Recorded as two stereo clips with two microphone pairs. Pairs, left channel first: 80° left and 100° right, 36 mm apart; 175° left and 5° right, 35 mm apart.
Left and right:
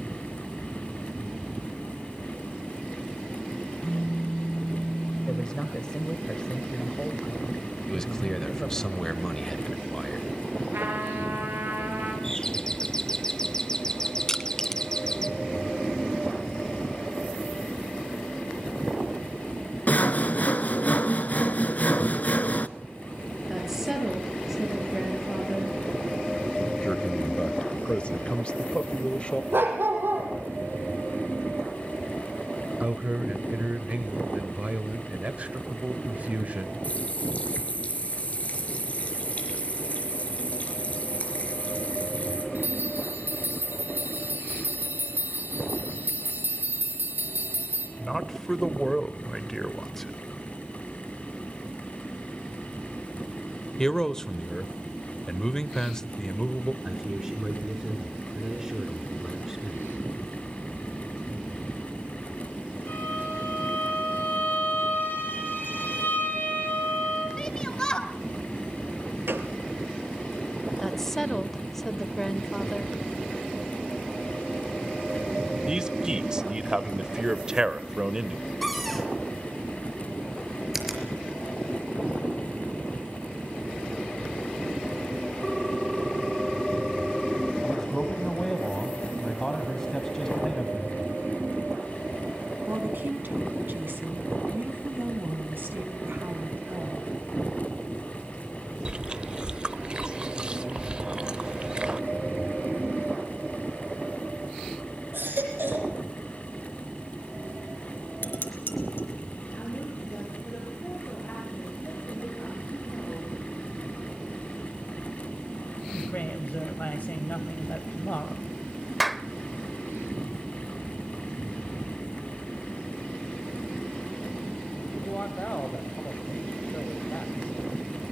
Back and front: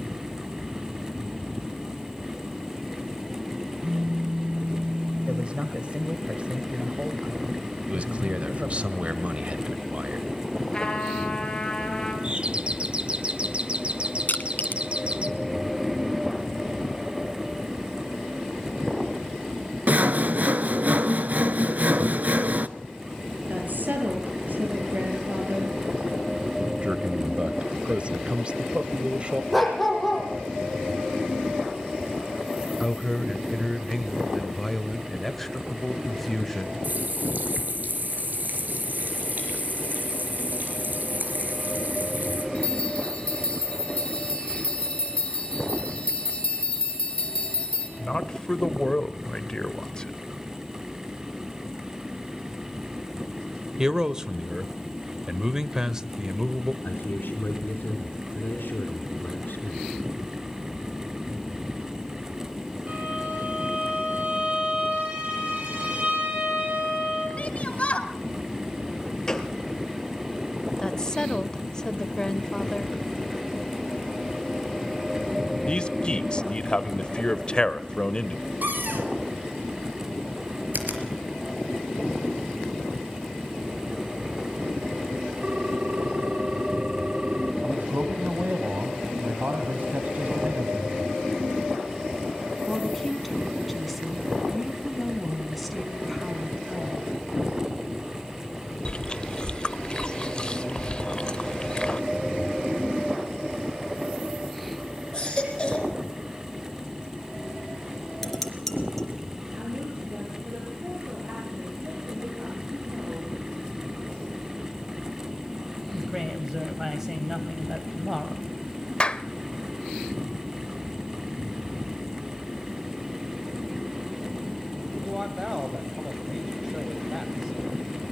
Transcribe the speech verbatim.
There was not a single person in the whole island. It was clear that from somewhere money had been acquired. That's settled, said the grandfather. Jerking him back closer comes the puppy little shop. Outer and inner mingled in violent, inextricable confusion. Not for the world, my dear Watson. He arose from the earth, and moving past the immovable, I fear she might be a and I assured him of my experience. That's settled, said the grandfather. These geeks need having the fear of terror thrown into them. I was groping my way along, and I thought I heard steps just behind us. While the king talked with Jason, a beautiful young woman was sleeping behind the pillow. Observe I say nothing about tomorrow. Go on now, but come on, please, show us that.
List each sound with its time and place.
3.8 s a phone buzzing: 25° left, 1.3 m
5.3 s a man speaking: 25° left, 1.4 m
7.9 s a man speaking: 10° left, 1.3 m
10.7 s a trumpet: 115° right, 4 m
12.2 s a doorbell: 20° left, 1.5 m
14.3 s crushing: 150° left, 1.7 m
19.9 s sawing: 35° left, 0.8 m
23.5 s a woman speaking: 25° right, 6 m
26.8 s a man speaking: 35° left, 1.1 m
29.5 s a dog barking: 90° right, 5.5 m
32.8 s a man speaking: 105° right, 1.0 m
36.8 s a running tap: 25° left, 4.5 m
42.5 s a bell: 130° right, 4 m
48.0 s a man speaking: 150° left, 0.9 m
53.8 s a man speaking: 35° left, 1.0 m
56.8 s a man speaking: 175° right, 3.5 m
62.9 s a violin: 45° left, 9 m
67.4 s a shout: 140° left, 2.5 m
69.3 s a gunshot: 110° right, 1.9 m
70.8 s a woman speaking: 145° left, 0.9 m
75.7 s a man speaking: 155° right, 0.9 m
78.6 s a cupboard door: 15° right, 4.5 m
80.7 s a finger snap: 25° right, 5 m
85.4 s a ringtone: 5° right, 1.0 m
87.6 s a man speaking: straight ahead, 2.5 m
92.7 s a woman speaking: 95° right, 4 m
98.8 s chewing: 150° right, 0.5 m
105.1 s a baby crying: 115° right, 9 m
108.2 s dishes clattering: 95° left, 3.5 m
109.6 s a woman speaking: 40° left, 6 m
115.9 s a woman speaking: 75° left, 1.8 m
119.0 s a clap: 160° left, 0.8 m
125.0 s a man speaking: 70° left, 1.6 m